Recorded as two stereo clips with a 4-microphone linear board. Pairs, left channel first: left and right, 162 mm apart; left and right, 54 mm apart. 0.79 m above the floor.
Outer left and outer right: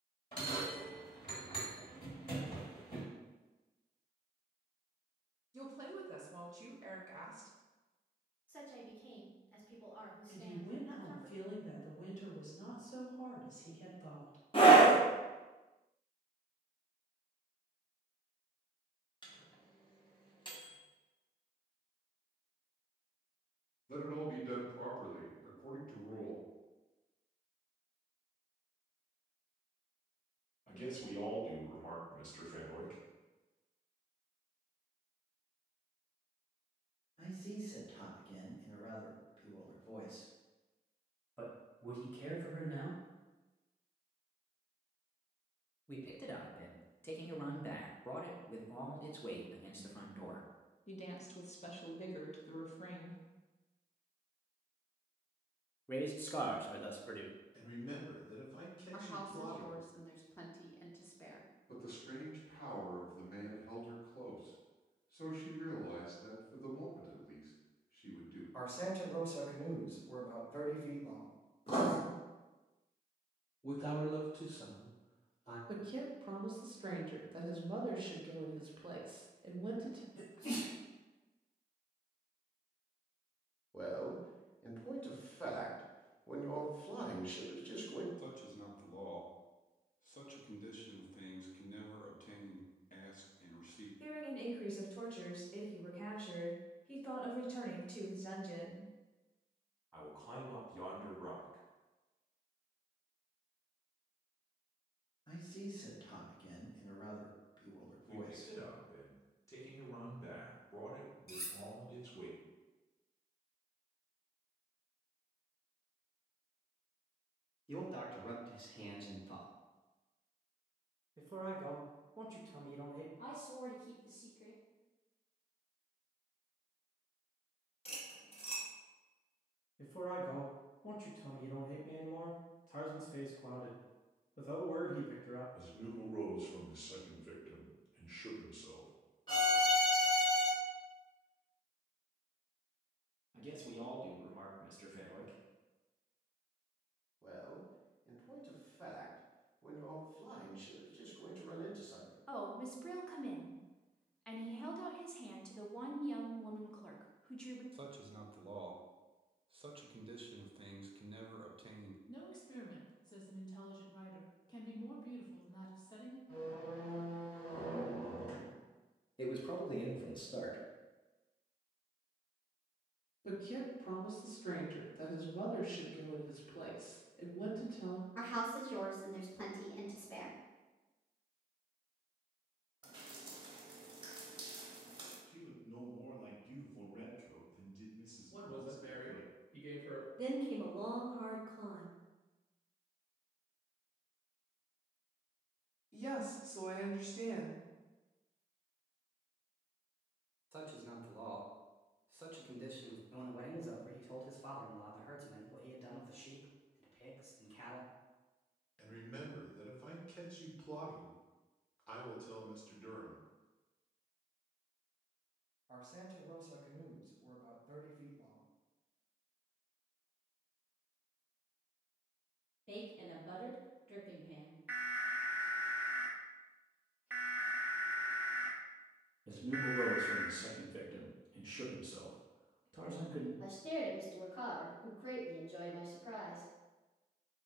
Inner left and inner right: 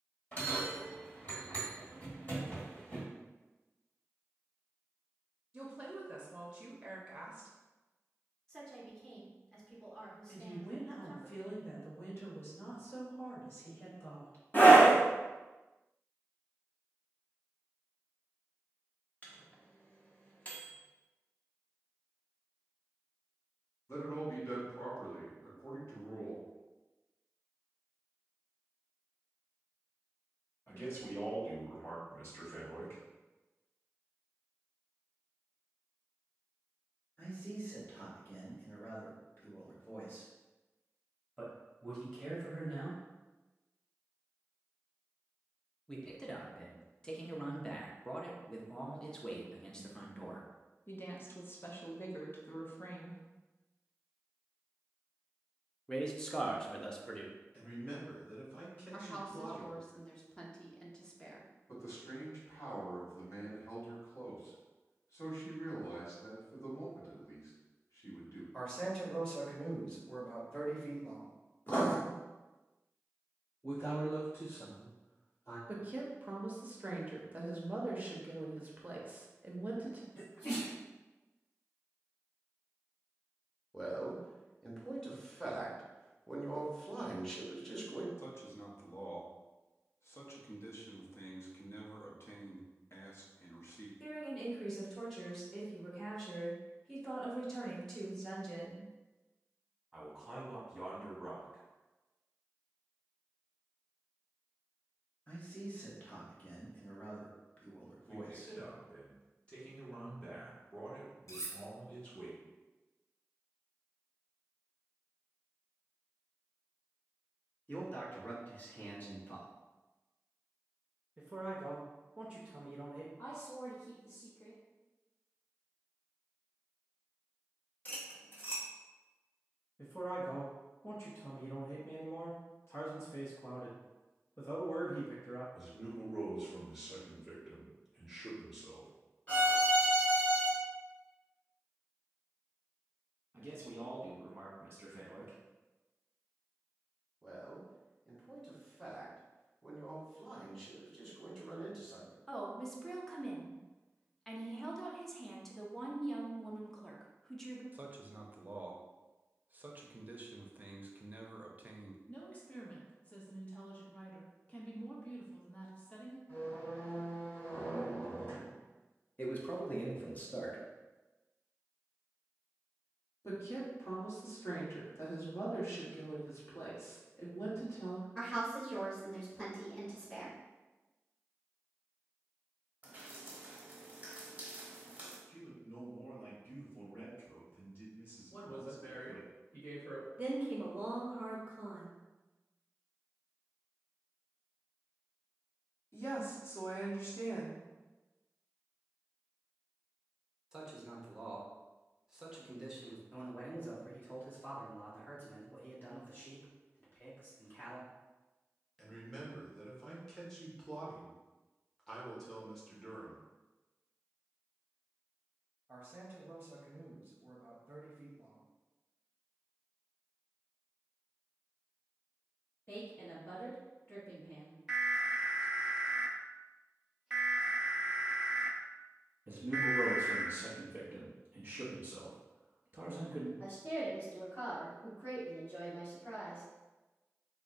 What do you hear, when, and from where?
0.3 s a bell: 35° left (ahead or behind), 1.4 m
5.5 s a woman speaking: 20° right (ahead or behind), 0.6 m
8.5 s a woman speaking: 10° left (ahead or behind), 0.9 m
10.3 s a woman speaking: 50° left (ahead or behind), 1.3 m
14.5 s a scream: 35° left (ahead or behind), 0.7 m
19.2 s a microwave: 30° left (ahead or behind), 0.8 m
23.9 s a man speaking: 60° left (ahead or behind), 1.5 m
30.7 s a man speaking: 50° left (ahead or behind), 1.7 m
37.2 s a man speaking: 35° left (ahead or behind), 1.9 m
41.4 s a man speaking: 10° left (ahead or behind), 1.5 m
45.9 s a man speaking: 15° left (ahead or behind), 0.6 m
50.9 s a woman speaking: 45° left (ahead or behind), 0.6 m
55.9 s a man speaking: 15° left (ahead or behind), 0.6 m
57.5 s a man speaking: 30° left (ahead or behind), 1.8 m
58.9 s a woman speaking: 15° left (ahead or behind), 0.6 m
61.7 s a man speaking: 70° left (ahead or behind), 1.4 m
68.5 s a man speaking: 15° left (ahead or behind), 1.2 m
71.7 s writing: 35° left (ahead or behind), 1.0 m
73.6 s a man speaking: 45° left (ahead or behind), 1.6 m
75.7 s a woman speaking: 30° right (ahead or behind), 0.7 m
80.2 s a sneeze: 25° left (ahead or behind), 1.7 m
83.7 s a man speaking: 10° left (ahead or behind), 0.9 m
88.2 s a man speaking: 55° left (ahead or behind), 0.8 m
94.0 s a woman speaking: 5° left (ahead or behind), 1.2 m
99.9 s a man speaking: 5° left (ahead or behind), 1.4 m
105.3 s a man speaking: 30° left (ahead or behind), 1.0 m
108.1 s a man speaking: 20° left (ahead or behind), 1.0 m
111.3 s cutlery clinking: 70° left (ahead or behind), 0.7 m
117.7 s a man speaking: 35° left (ahead or behind), 1.1 m
121.2 s a man speaking: 25° right (ahead or behind), 0.7 m
123.2 s a woman speaking: 55° left (ahead or behind), 0.7 m
127.8 s cutlery clinking: 40° left (ahead or behind), 0.8 m
129.8 s a man speaking: 55° left (ahead or behind), 0.7 m
135.6 s a man speaking: centre (ahead or behind), 1.9 m
139.3 s a violin: 30° left (ahead or behind), 1.6 m
143.3 s a man speaking: 40° right (ahead or behind), 0.8 m
147.2 s a man speaking: 5° left (ahead or behind), 1.7 m
152.3 s a woman speaking: 5° left (ahead or behind), 0.6 m
157.7 s a man speaking: 35° right (ahead or behind), 0.5 m
162.1 s a woman speaking: 25° left (ahead or behind), 0.8 m
166.3 s a squeak: 35° left (ahead or behind), 1.5 m
169.2 s a man speaking: 30° left (ahead or behind), 0.7 m
173.2 s a woman speaking: 60° left (ahead or behind), 1.2 m
178.2 s a woman speaking: 10° left (ahead or behind), 1.3 m
182.8 s dripping: 30° right (ahead or behind), 1.0 m
185.3 s a man speaking: 45° left (ahead or behind), 2.0 m
188.3 s a woman speaking: 55° left (ahead or behind), 1.5 m
190.2 s a woman speaking: 25° right (ahead or behind), 0.5 m
195.9 s a woman speaking: 45° left (ahead or behind), 1.4 m
200.5 s a man speaking: 15° right (ahead or behind), 0.8 m
203.1 s a man speaking: 40° left (ahead or behind), 1.4 m
208.8 s a man speaking: 5° left (ahead or behind), 1.0 m
215.7 s a man speaking: 25° right (ahead or behind), 0.7 m
222.7 s a woman speaking: 40° left (ahead or behind), 1.0 m
224.7 s an alarm: 10° right (ahead or behind), 0.6 m
229.3 s a man speaking: 35° right (ahead or behind), 1.0 m
233.4 s a woman speaking: 35° left (ahead or behind), 1.6 m